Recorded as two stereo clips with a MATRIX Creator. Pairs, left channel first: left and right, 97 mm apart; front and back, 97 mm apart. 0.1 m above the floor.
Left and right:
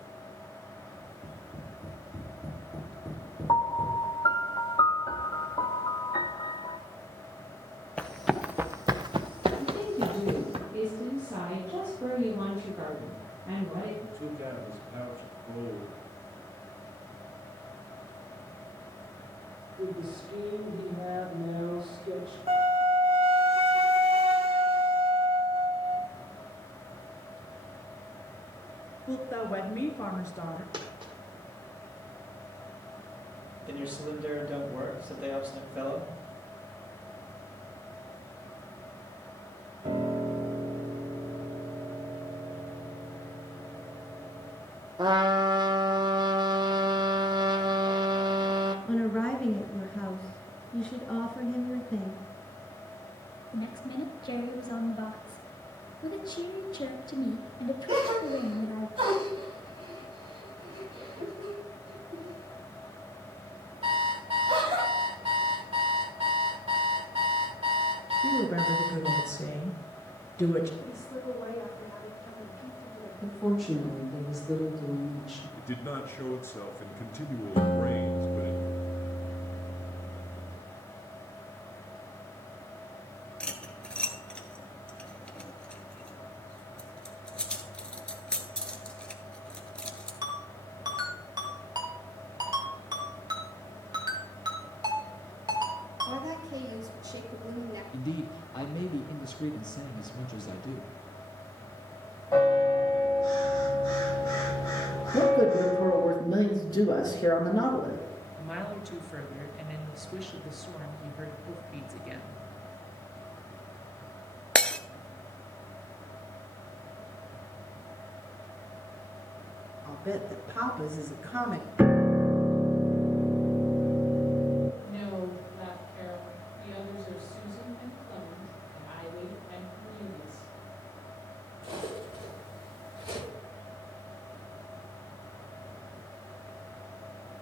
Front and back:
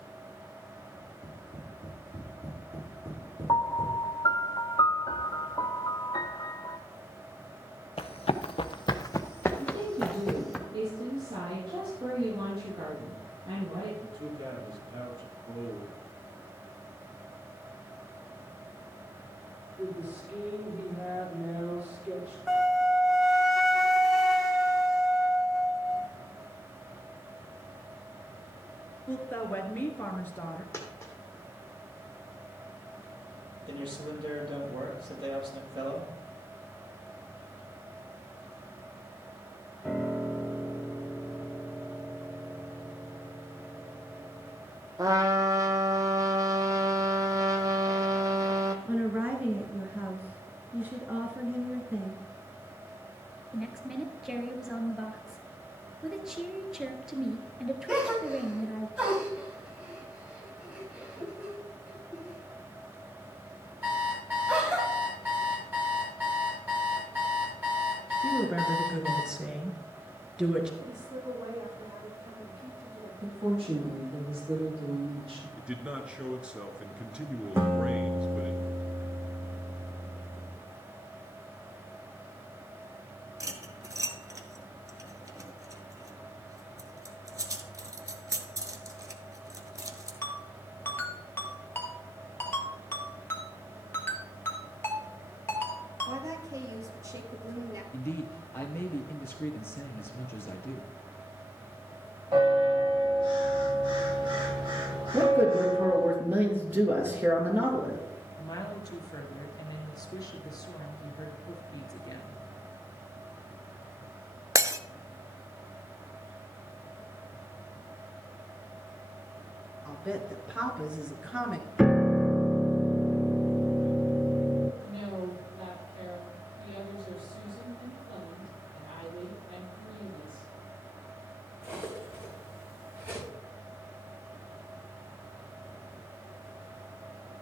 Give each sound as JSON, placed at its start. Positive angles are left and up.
{"t": 0.9, "sound": "tapping", "azimuth_deg": 180, "distance_m": 6.5}
{"t": 3.5, "sound": "a piano", "azimuth_deg": 45, "distance_m": 0.6}
{"t": 8.0, "sound": "running footsteps", "azimuth_deg": 10, "distance_m": 1.0}
{"t": 9.6, "sound": "a woman speaking", "azimuth_deg": -155, "distance_m": 4.0}
{"t": 14.0, "sound": "a man speaking", "azimuth_deg": -150, "distance_m": 4.0}
{"t": 19.8, "sound": "a woman speaking", "azimuth_deg": -110, "distance_m": 4.5}
{"t": 22.5, "sound": "a flute", "azimuth_deg": -90, "distance_m": 1.0}
{"t": 29.1, "sound": "a woman speaking", "azimuth_deg": 50, "distance_m": 1.6}
{"t": 30.7, "sound": "a dropped coin", "azimuth_deg": -60, "distance_m": 1.8}
{"t": 33.7, "sound": "a man speaking", "azimuth_deg": -160, "distance_m": 3.5}
{"t": 39.8, "sound": "a piano", "azimuth_deg": -95, "distance_m": 3.5}
{"t": 45.0, "sound": "a trumpet", "azimuth_deg": -130, "distance_m": 1.0}
{"t": 48.9, "sound": "a woman speaking", "azimuth_deg": 155, "distance_m": 1.1}
{"t": 53.5, "sound": "a woman speaking", "azimuth_deg": 95, "distance_m": 1.8}
{"t": 57.9, "sound": "a gasp", "azimuth_deg": -105, "distance_m": 5.5}
{"t": 63.8, "sound": "an alarm clock", "azimuth_deg": -110, "distance_m": 4.5}
{"t": 68.2, "sound": "a woman speaking", "azimuth_deg": 105, "distance_m": 1.9}
{"t": 70.8, "sound": "a woman speaking", "azimuth_deg": 145, "distance_m": 7.0}
{"t": 73.2, "sound": "a woman speaking", "azimuth_deg": 180, "distance_m": 5.0}
{"t": 75.6, "sound": "a man speaking", "azimuth_deg": 115, "distance_m": 1.5}
{"t": 77.6, "sound": "a guitar", "azimuth_deg": 110, "distance_m": 1.8}
{"t": 83.4, "sound": "cutlery clinking", "azimuth_deg": 160, "distance_m": 0.9}
{"t": 90.2, "sound": "a ringtone", "azimuth_deg": -60, "distance_m": 1.4}
{"t": 96.1, "sound": "a woman speaking", "azimuth_deg": -130, "distance_m": 2.0}
{"t": 97.9, "sound": "a man speaking", "azimuth_deg": 60, "distance_m": 2.0}
{"t": 102.3, "sound": "a bell", "azimuth_deg": 145, "distance_m": 6.0}
{"t": 105.1, "sound": "a man speaking", "azimuth_deg": 120, "distance_m": 2.5}
{"t": 108.4, "sound": "a woman speaking", "azimuth_deg": -5, "distance_m": 1.9}
{"t": 114.5, "sound": "breaking glass", "azimuth_deg": 160, "distance_m": 0.5}
{"t": 119.8, "sound": "a woman speaking", "azimuth_deg": -120, "distance_m": 1.6}
{"t": 121.8, "sound": "a piano", "azimuth_deg": -110, "distance_m": 0.6}
{"t": 124.8, "sound": "a woman speaking", "azimuth_deg": 165, "distance_m": 7.0}
{"t": 131.6, "sound": "cutlery clinking", "azimuth_deg": -120, "distance_m": 4.5}